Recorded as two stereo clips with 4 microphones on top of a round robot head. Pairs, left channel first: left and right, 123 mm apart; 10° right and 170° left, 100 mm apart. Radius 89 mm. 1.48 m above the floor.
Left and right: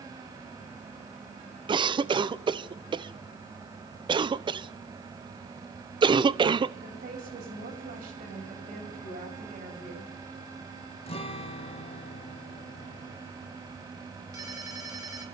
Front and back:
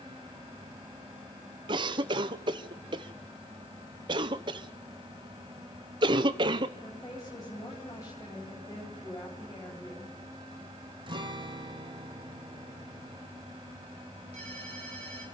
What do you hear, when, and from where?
1.7 s a cough: 140° right, 0.8 m
6.8 s a woman speaking: 75° right, 10 m
11.1 s a guitar: 130° left, 2 m
14.3 s a ringtone: 150° right, 4 m